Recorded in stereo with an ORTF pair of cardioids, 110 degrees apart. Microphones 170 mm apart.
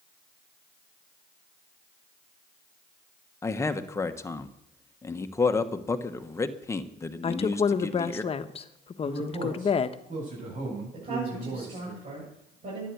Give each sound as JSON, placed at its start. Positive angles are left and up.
{"t": 3.4, "sound": "a man speaking", "azimuth_deg": 15, "distance_m": 1.1}
{"t": 7.2, "sound": "a woman speaking", "azimuth_deg": 35, "distance_m": 1.1}
{"t": 9.0, "sound": "a man speaking", "azimuth_deg": -45, "distance_m": 7.5}
{"t": 10.9, "sound": "a woman speaking", "azimuth_deg": -45, "distance_m": 8.0}